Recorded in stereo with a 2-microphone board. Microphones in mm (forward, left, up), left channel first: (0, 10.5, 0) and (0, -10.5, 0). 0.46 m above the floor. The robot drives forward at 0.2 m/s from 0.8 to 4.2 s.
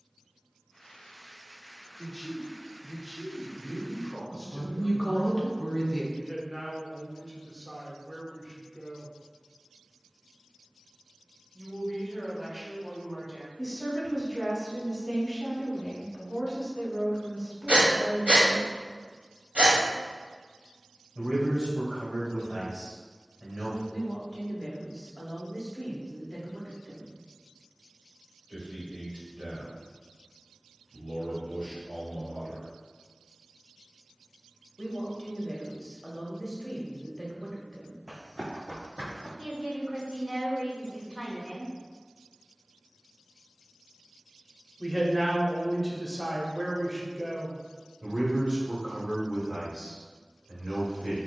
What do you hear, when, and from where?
2.0 s a man speaking: 20° left (ahead or behind), 0.8 m
4.5 s a woman speaking: centre (ahead or behind), 0.8 m
6.1 s a man speaking: 20° right (ahead or behind), 0.7 m
11.5 s a woman speaking: 40° right (ahead or behind), 1.9 m
13.6 s a woman speaking: 5° right (ahead or behind), 1.4 m
17.7 s breathing: 65° right (ahead or behind), 0.8 m
21.1 s a man speaking: 40° right (ahead or behind), 1.7 m
23.9 s a woman speaking: 30° right (ahead or behind), 1.0 m
28.5 s a man speaking: 60° right (ahead or behind), 1.9 m
34.8 s a woman speaking: 25° left (ahead or behind), 0.8 m
38.1 s running footsteps: 20° right (ahead or behind), 2.0 m; by 39.3 s 60° right (ahead or behind), 1.3 m
39.4 s a woman speaking: 40° right (ahead or behind), 1.6 m
44.8 s a man speaking: 5° right (ahead or behind), 0.7 m
48.0 s a man speaking: 50° right (ahead or behind), 1.5 m